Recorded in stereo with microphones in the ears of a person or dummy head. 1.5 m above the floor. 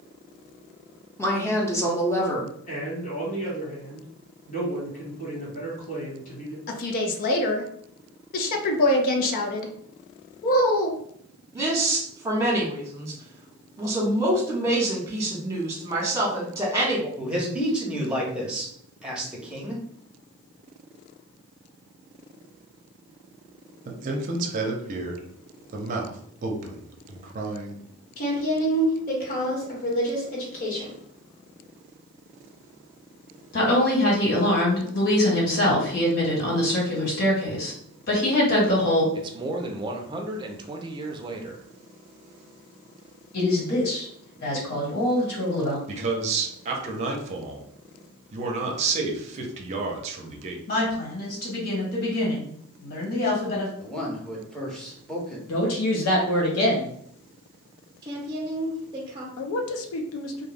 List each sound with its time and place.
1.2 s a woman speaking: 15° left (ahead or behind), 0.9 m
2.7 s a man speaking: 45° left (ahead or behind), 1.5 m
6.7 s a woman speaking: 50° left (ahead or behind), 0.6 m
11.6 s a woman speaking: 15° right (ahead or behind), 1.2 m
17.2 s a man speaking: 5° right (ahead or behind), 1.0 m
23.9 s a man speaking: 45° right (ahead or behind), 0.7 m
28.2 s a woman speaking: 50° left (ahead or behind), 1.3 m
33.5 s a woman speaking: 60° left (ahead or behind), 1.6 m
39.1 s a man speaking: 25° right (ahead or behind), 0.6 m
43.3 s a man speaking: 60° left (ahead or behind), 1.6 m
45.9 s a man speaking: 40° right (ahead or behind), 0.7 m
50.7 s a woman speaking: 60° left (ahead or behind), 1.6 m
53.8 s a man speaking: 5° left (ahead or behind), 0.9 m
55.5 s a woman speaking: 75° left (ahead or behind), 0.7 m
58.0 s a woman speaking: 25° right (ahead or behind), 0.6 m
59.4 s a man speaking: 85° left, 0.5 m